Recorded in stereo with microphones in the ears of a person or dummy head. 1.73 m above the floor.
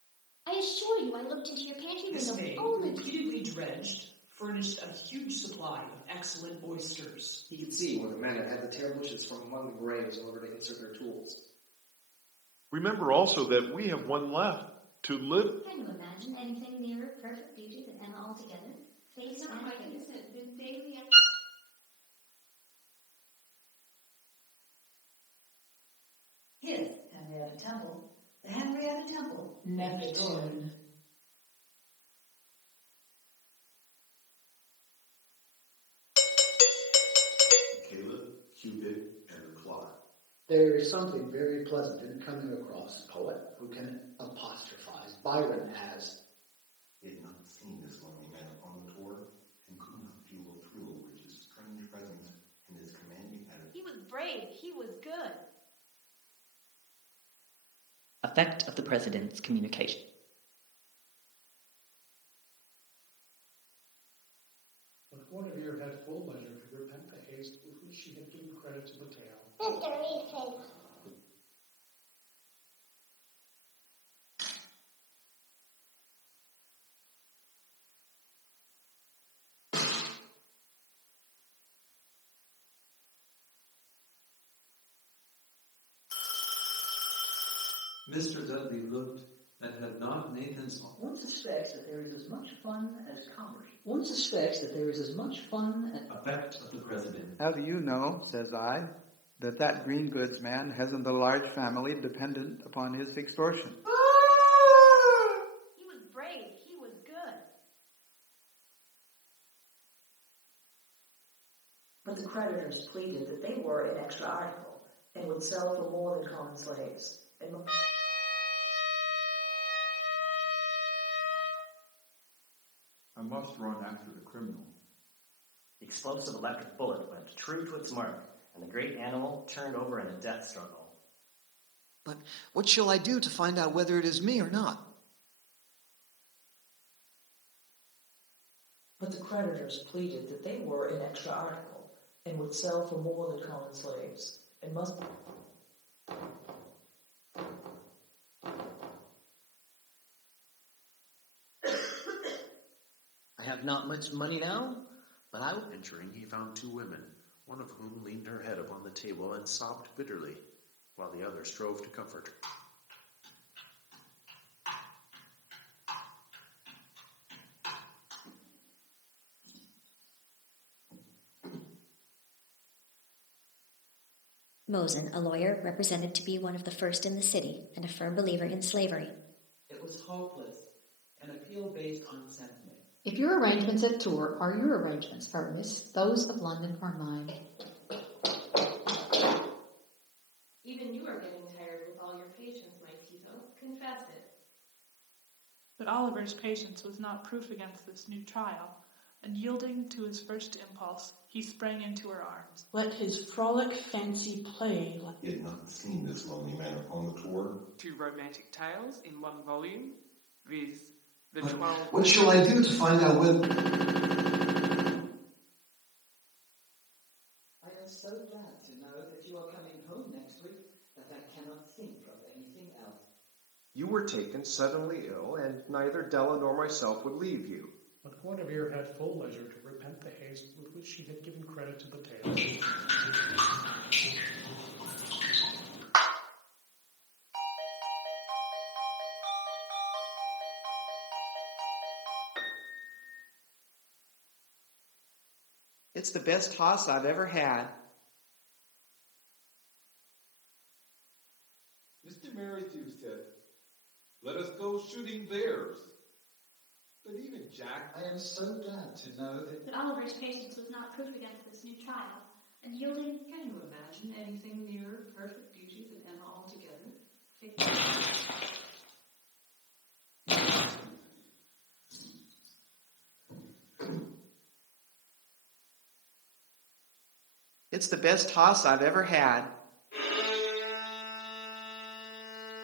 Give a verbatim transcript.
I assure you I looked into your pantry this window day, only... repeatedly dredged, furnished a huge supply of excellent oysters. He could see where the men had had to tear bushes from among the graves in order to insert their tools. Remember also that we have one left to live. Can you imagine anything nearer perfect beauty than Emma altogether? Face not quite innocent, then daily after... His Henrietta Temple. The Henrietta Temple. Never torn. Caleb, Cupid, and Claude. There is something very pleasant in coming across a poet who can apostrophize Byron as he had not seen this lonely man on the tour and could not feel a thrill which his strange presence and his commanding attitude. He was brave. He was good. Effect of the President's communication. But one of you had full leisure to repent the haste with which she had given credit to the tale. Mister Newspaper. Mister Dudley looked and had not Nathan's... One suspects that there is as much fun as comedy. One suspects that there is as much fun as... Effect of the President. How do you know, says I, that that green goods man hasn't a large family dependent upon his extortion? He was brave. He was good. But the creditors pleaded that they were an extra article and would sell for more than common slaves. And I must run after the criminal. The explosive electric bullet went true to its mark, and the great animal turned over in a death struggle. But what shall I do to find out whether it is me or not? But the creditors pleaded that they were an extra article, and would sell for more than common slaves, and must... I have not much money now, but I will... Entering, he found two women, one of whom leaned her head upon the table and sobbed bitterly, while the other strove to comfort her. Mosen, a lawyer, represented to be one of the first in the city and a firm believer in slavery. It was hopeless, an appeal based on sentiment. If your arrangements at Tours are your arrangements, Aramis, those of London are mine. Even you are getting tired with all your patience, my Tito. Confess it. But Oliver's patience was not proof against this new trial, and yielding to his first impulse, he sprang into her arms. Let his frolic fancy play. He had not seen this lonely man upon the tour. Two romantic tales in one volume, viz. The twelve... What shall I do to find out whether... I am so glad to know that you are coming home next week that I cannot think of anything else. You were taken suddenly ill, and neither Della nor myself would leave you. But Guinevere had full leisure to repent the haste with which she had given credit to the tale. It's the best hoss I've ever had. Mister Merrithew said, let us go shooting bears. But even Jack... I am so glad to know that... That Oliver's patience was not proof against this new trial, and yielding... Can you imagine anything nearer perfect beauty than Emma altogether? It's the best hoss I've ever had.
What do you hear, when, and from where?
0.5 s a woman speaking: 25° left (ahead or behind), 1.8 m
2.1 s a woman speaking: 15° right (ahead or behind), 3.5 m
7.5 s a man speaking: 20° left (ahead or behind), 3 m
12.7 s a man speaking: 10° right (ahead or behind), 0.7 m
15.6 s a woman speaking: 20° left (ahead or behind), 3 m
19.2 s a woman speaking: 20° left (ahead or behind), 4.5 m
21.1 s a violin: 5° right (ahead or behind), 0.7 m
26.6 s a woman speaking: 50° left (ahead or behind), 4.5 m
29.6 s a woman speaking: 5° left (ahead or behind), 5 m
36.2 s a doorbell: 80° left, 0.7 m
37.7 s a man speaking: 80° left, 2.5 m
40.5 s a man speaking: 30° right (ahead or behind), 1.7 m
47.0 s a man speaking: 20° left (ahead or behind), 5.5 m
53.7 s a woman speaking: centre (ahead or behind), 1.4 m
58.2 s a man speaking: 40° right (ahead or behind), 0.7 m
65.1 s a man speaking: 25° right (ahead or behind), 3.5 m
69.6 s a child speaking: 5° right (ahead or behind), 1.6 m
74.4 s a camera shutter: 20° right (ahead or behind), 3.5 m
79.7 s a snare drum: 30° left (ahead or behind), 4 m
86.1 s a phone ringing: 50° left (ahead or behind), 1.5 m
88.1 s a man speaking: 70° left (ahead or behind), 2.5 m
91.0 s a man speaking: 10° right (ahead or behind), 3.5 m
93.8 s a man speaking: 25° left (ahead or behind), 1.1 m
96.1 s a man speaking: 50° left (ahead or behind), 4 m
97.4 s a man speaking: 10° left (ahead or behind), 0.6 m
103.8 s a scream: 5° right (ahead or behind), 4 m
105.8 s a woman speaking: 5° left (ahead or behind), 1.9 m
112.0 s a woman speaking: 10° right (ahead or behind), 4 m
117.7 s a trumpet: 60° left (ahead or behind), 2 m
123.2 s a man speaking: 15° left (ahead or behind), 1.2 m
125.8 s a man speaking: 15° left (ahead or behind), 1.6 m
132.1 s a man speaking: 65° right (ahead or behind), 0.5 m
139.0 s a woman speaking: 30° left (ahead or behind), 1.9 m
145.0 s knocking: 35° right (ahead or behind), 1.4 m
151.6 s a cough: 15° left (ahead or behind), 5.5 m
153.4 s a man speaking: 25° left (ahead or behind), 0.7 m
155.7 s a man speaking: 55° left (ahead or behind), 0.7 m
162.4 s typing on a keyboard: 40° left (ahead or behind), 4 m
168.2 s a drawer: 15° left (ahead or behind), 2 m
174.7 s a woman speaking: 50° left (ahead or behind), 0.6 m
179.7 s a woman speaking: 10° left (ahead or behind), 5 m
183.1 s a woman speaking: 20° left (ahead or behind), 0.9 m
187.3 s running footsteps: 40° left (ahead or behind), 4 m; by 189.4 s 30° left (ahead or behind), 5 m
190.6 s a woman speaking: 50° left (ahead or behind), 3 m
195.8 s a woman speaking: 70° right (ahead or behind), 0.8 m
202.7 s a woman speaking: 25° left (ahead or behind), 0.9 m
205.2 s a man speaking: 15° left (ahead or behind), 4.5 m
207.8 s a woman speaking: 60° right (ahead or behind), 0.8 m
211.4 s a man speaking: centre (ahead or behind), 4.5 m
213.4 s a gunshot: 5° left (ahead or behind), 1.2 m
217.6 s a man speaking: 30° left (ahead or behind), 4 m
223.8 s a man speaking: 75° right (ahead or behind), 0.7 m
228.0 s a man speaking: 50° right (ahead or behind), 1.3 m
232.2 s dripping: 30° left (ahead or behind), 1.0 m
235.9 s a clap: 15° right (ahead or behind), 1.6 m
237.3 s a ringtone: 20° right (ahead or behind), 2 m
242.3 s a piano: centre (ahead or behind), 1.2 m
245.9 s a man speaking: 45° left (ahead or behind), 0.5 m
252.0 s a man speaking: 5° right (ahead or behind), 3.5 m
257.9 s a man speaking: 5° left (ahead or behind), 4.5 m
259.7 s a woman speaking: 60° left (ahead or behind), 2.5 m
263.3 s a woman speaking: 20° right (ahead or behind), 3.5 m
267.6 s an explosion: 30° left (ahead or behind), 1.1 m
270.8 s a drawer: 65° left (ahead or behind), 3 m
277.7 s a man speaking: 45° right (ahead or behind), 0.6 m
279.9 s a violin: 50° left (ahead or behind), 2 m